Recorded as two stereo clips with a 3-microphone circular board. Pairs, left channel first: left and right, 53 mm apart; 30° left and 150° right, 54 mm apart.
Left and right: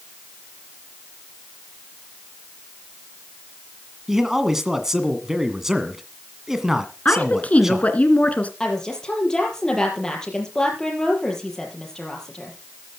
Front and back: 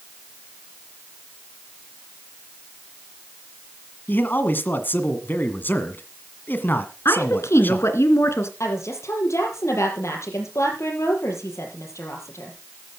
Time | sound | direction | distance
4.1 | a man speaking | 5° right | 1.7 m
7.0 | a woman speaking | 35° left | 2.5 m
8.6 | a woman speaking | 15° left | 5.5 m